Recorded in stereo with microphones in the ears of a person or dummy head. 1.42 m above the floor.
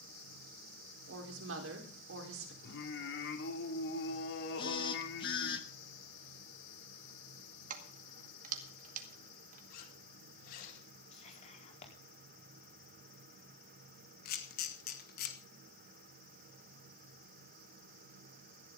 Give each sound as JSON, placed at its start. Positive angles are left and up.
{"t": 1.1, "sound": "a woman speaking", "side_deg": -85, "distance_m": 4.0}
{"t": 2.6, "sound": "singing", "side_deg": 70, "distance_m": 2.0}
{"t": 4.6, "sound": "a phone buzzing", "side_deg": 25, "distance_m": 0.9}
{"t": 7.7, "sound": "keys jangling", "side_deg": -50, "distance_m": 1.9}
{"t": 9.7, "sound": "a zipper", "side_deg": 60, "distance_m": 8.5}
{"t": 11.1, "sound": "whispering", "side_deg": 40, "distance_m": 4.5}
{"t": 14.2, "sound": "a camera shutter", "side_deg": 60, "distance_m": 2.0}